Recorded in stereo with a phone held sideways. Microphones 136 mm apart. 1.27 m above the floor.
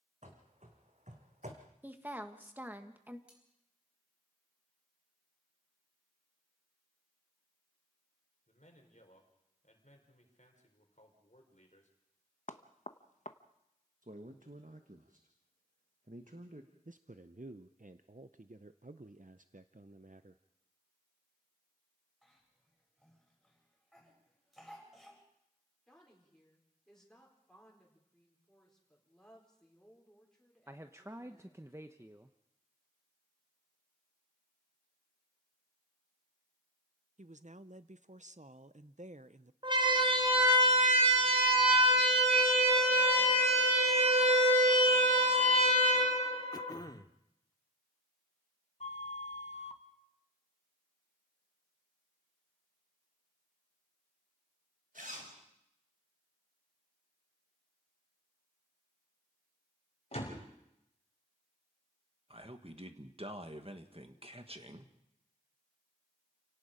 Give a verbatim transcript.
He fell stunned and the men in yellow and men whom he fancied were called ward leaders. So I went to an oculist, and he turned it. This put a new and altogether ugly aspect on the matter. Johnny here is not fond of the green forest, but loves the old orchard. I have tried to convey to you. He was now led before Saul, and there in the I hope he didn't die of anything catching.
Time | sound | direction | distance
0.2 | running footsteps | 60° right (ahead or behind) | 3.5 m
1.8 | a woman speaking | 15° right (ahead or behind) | 1.6 m
3.3 | cutlery clinking | 5° right (ahead or behind) | 4.5 m
8.5 | a man speaking | 65° left (ahead or behind) | 4 m
12.5 | knocking | 65° left (ahead or behind) | 0.9 m
14.0 | a man speaking | 75° right (ahead or behind) | 1.3 m
16.9 | a man speaking | 75° right (ahead or behind) | 0.6 m
22.2 | a cough | centre (ahead or behind) | 7.5 m
25.9 | a woman speaking | 5° left (ahead or behind) | 4.5 m
30.7 | a man speaking | 20° right (ahead or behind) | 0.7 m
37.2 | a woman speaking | 60° right (ahead or behind) | 0.7 m
39.6 | a siren | 35° right (ahead or behind) | 6 m
46.5 | throat clearing | 30° left (ahead or behind) | 0.9 m
48.8 | a flute | 50° left (ahead or behind) | 1.3 m
55.0 | a zipper | 85° right | 4 m
60.1 | a door slam | 50° left (ahead or behind) | 5 m
62.3 | a man speaking | 45° right (ahead or behind) | 1.5 m